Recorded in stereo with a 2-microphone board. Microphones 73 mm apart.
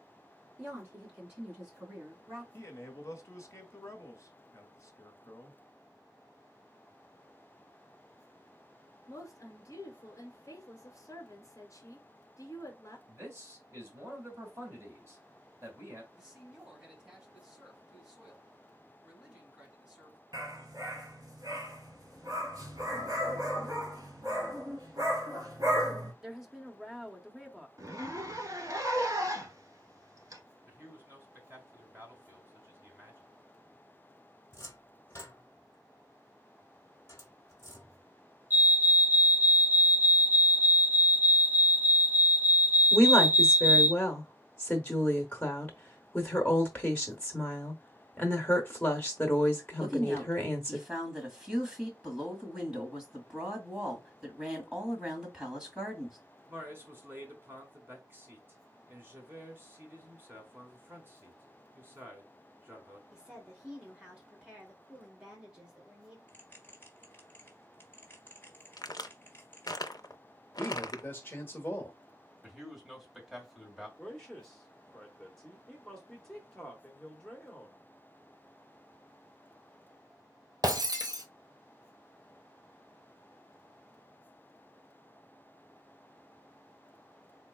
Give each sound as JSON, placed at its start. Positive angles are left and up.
{"t": 0.6, "sound": "a woman speaking", "side_deg": -35, "distance_m": 3.0}
{"t": 2.5, "sound": "a man speaking", "side_deg": 40, "distance_m": 1.2}
{"t": 9.1, "sound": "a woman speaking", "side_deg": 45, "distance_m": 1.5}
{"t": 13.1, "sound": "a man speaking", "side_deg": -35, "distance_m": 1.9}
{"t": 16.1, "sound": "a man speaking", "side_deg": -15, "distance_m": 2.5}
{"t": 20.3, "sound": "a dog barking", "side_deg": -60, "distance_m": 1.7}
{"t": 26.2, "sound": "a woman speaking", "side_deg": -5, "distance_m": 0.8}
{"t": 27.8, "sound": "a zipper", "side_deg": -50, "distance_m": 1.0}
{"t": 30.7, "sound": "a man speaking", "side_deg": -30, "distance_m": 1.5}
{"t": 34.5, "sound": "a cupboard door", "side_deg": 40, "distance_m": 1.3}
{"t": 38.5, "sound": "a fire alarm", "side_deg": -25, "distance_m": 1.9}
{"t": 42.9, "sound": "a woman speaking", "side_deg": 20, "distance_m": 0.8}
{"t": 49.8, "sound": "a woman speaking", "side_deg": -10, "distance_m": 2.0}
{"t": 56.5, "sound": "a man speaking", "side_deg": -30, "distance_m": 1.6}
{"t": 63.1, "sound": "a woman speaking", "side_deg": -15, "distance_m": 1.1}
{"t": 66.3, "sound": "a bell", "side_deg": 25, "distance_m": 1.8}
{"t": 68.8, "sound": "a crack", "side_deg": 65, "distance_m": 0.5}
{"t": 70.6, "sound": "a man speaking", "side_deg": 30, "distance_m": 1.1}
{"t": 72.4, "sound": "a man speaking", "side_deg": -5, "distance_m": 2.0}
{"t": 74.0, "sound": "a man speaking", "side_deg": 5, "distance_m": 0.9}
{"t": 80.6, "sound": "breaking glass", "side_deg": -60, "distance_m": 1.1}